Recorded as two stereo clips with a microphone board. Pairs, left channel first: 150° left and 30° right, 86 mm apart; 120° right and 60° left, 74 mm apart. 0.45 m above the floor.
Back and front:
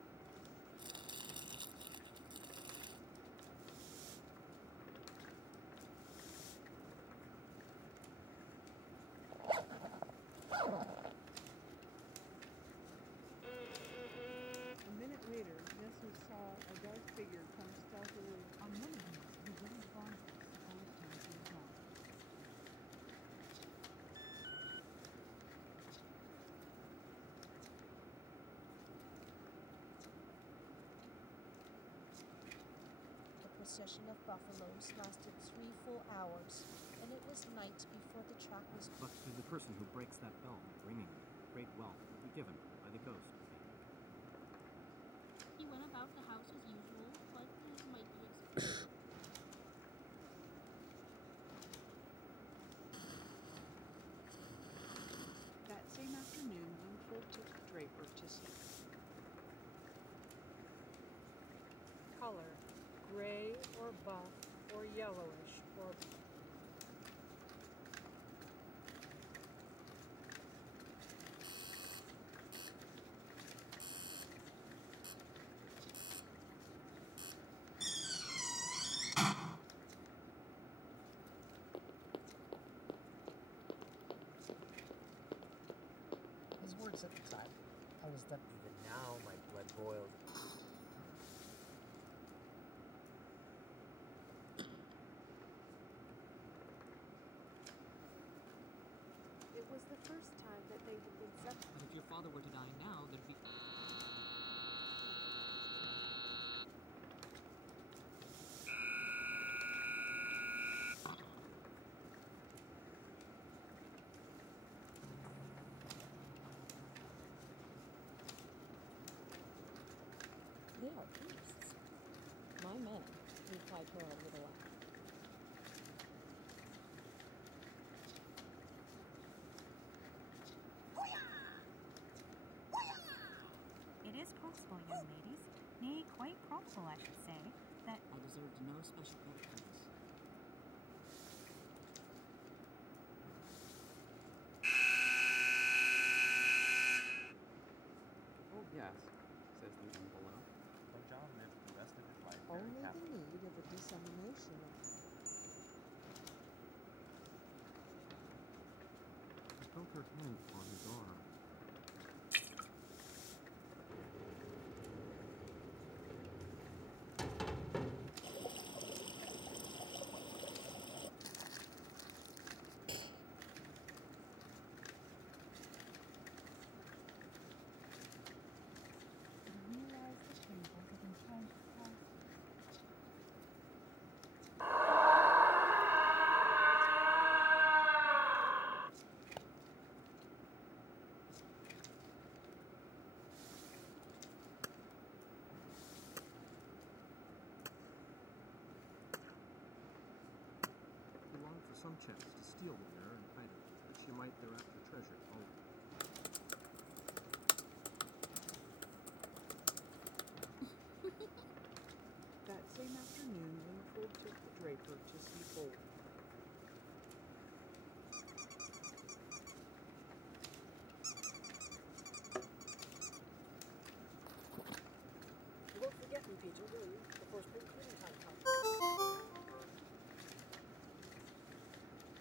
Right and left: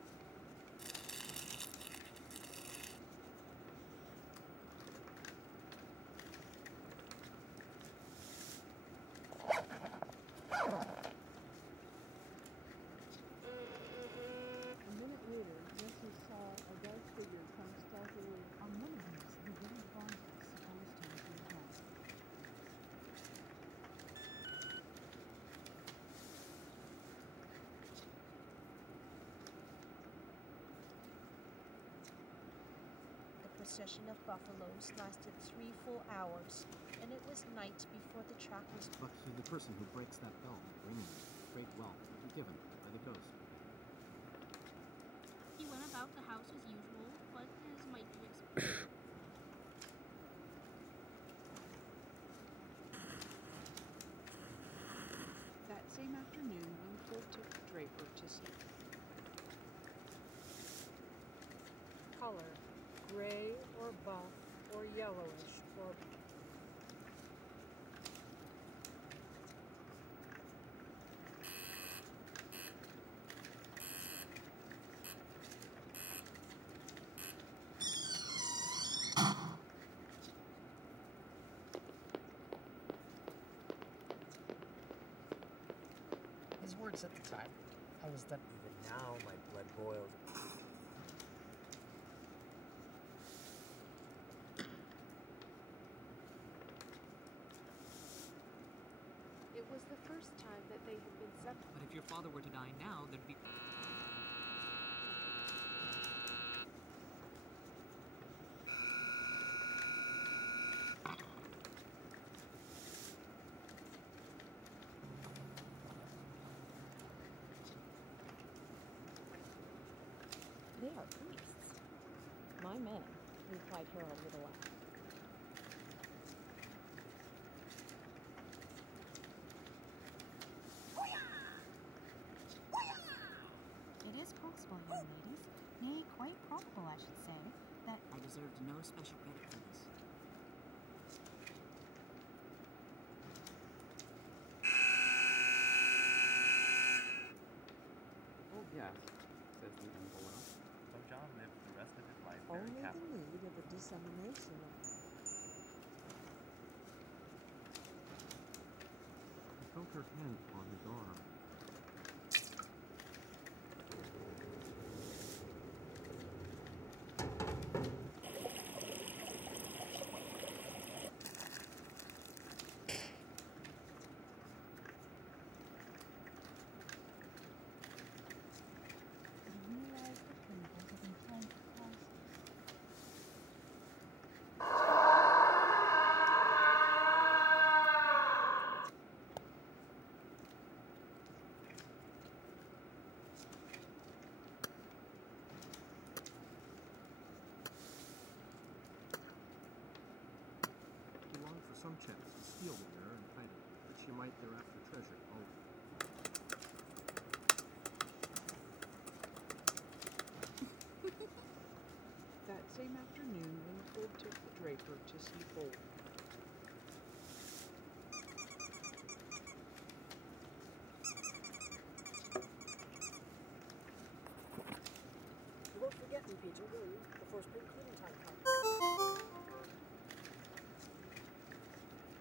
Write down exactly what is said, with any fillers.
The procession of buffaloes lasted three full hours, and it was night before the track was... But to the person who breaks that bell, ringing, great wealth will be given by the ghost. He went about the house as usual, but his might be expensive. That same afternoon, Wingfold took Draper to see. Color. Gray or buff or yellowish or his words at the time, I was that even now my blood boiled. It was the first time that they had been separated. But if your father were to die now, there'd be... They are priests. My men, replied Harold with a laugh. It is possible, young ladies, nay, quite probable, I should say, that I deserved no special credit for this. Oh, yes, says the young Boyle. So John lived the rest of his life very Only Catholic. The need of a dissemination of... I felt her hand on his arm. For some chance to steal the mirror and hide it, that she might thereafter treasure it always. That same afternoon, Wingfold took the Draper to see Bold. You won't forget me, Peter, will you? Before spring cleaning time comes.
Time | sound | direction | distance
0.8 | chopping | 35° right | ?
9.3 | a zipper | 25° right | ?
13.4 | a violin | 75° left | ?
14.8 | a woman speaking | 55° left | ?
18.6 | a woman speaking | 45° left | ?
24.1 | an alarm | 20° left | ?
33.4 | a woman speaking | 165° left | ?
39.0 | a man speaking | 95° right | ?
45.6 | a woman speaking | 155° left | ?
48.6 | breathing | 5° right | ?
52.9 | tearing paper | 125° left | ?
55.7 | a woman speaking | 95° left | ?
62.2 | a woman speaking | 155° right | ?
71.4 | a doorbell | 5° right | ?
77.8 | a door slam | 55° left | ?
81.7 | running footsteps | 165° left | ?
86.6 | a man speaking | 155° left | ?
88.5 | a man speaking | 80° right | ?
90.3 | dishes clattering | 115° left | ?
94.6 | a gunshot | 40° right | ?
99.5 | a woman speaking | 45° right | ?
101.7 | a man speaking | 155° left | ?
103.5 | a buzzer | 65° right | ?
108.7 | an alarm | 100° right | ?
111.0 | a dropped coin | 160° left | ?
115.0 | footsteps | 100° left | ?
120.8 | a woman speaking | 10° right | ?
130.9 | a shout | 20° left | ?
134.0 | a woman speaking | 95° right | ?
138.1 | a man speaking | 30° right | ?
144.6 | an alarm | 120° right | ?
148.5 | a man speaking | 90° right | ?
150.9 | a man speaking | straight ahead | ?
152.5 | a woman speaking | 110° left | ?
154.8 | a bell | 15° left | ?
159.6 | a man speaking | 115° left | ?
162.3 | a splash | 35° left | ?
163.9 | a sliding door | 125° right | ?
168.2 | dripping | 125° left | ?
171.2 | crumpling | 170° right | ?
172.9 | a gunshot | 35° right | ?
179.4 | a woman speaking | 85° left | ?
184.6 | a scream | 90° right | ?
189.4 | a pop | 130° right | ?
194.6 | hammering | 85° right | ?
201.3 | a man speaking | 105° left | ?
206.0 | typing on a keyboard | 165° left | ?
210.6 | a giggle | 110° left | ?
212.5 | a woman speaking | 55° right | ?
218.1 | a squeak | 10° left | ?
222.3 | a thud | 125° right | ?
224.3 | writing | 120° left | ?
225.7 | a man speaking | 155° right | ?
228.4 | a ringtone | 165° right | ?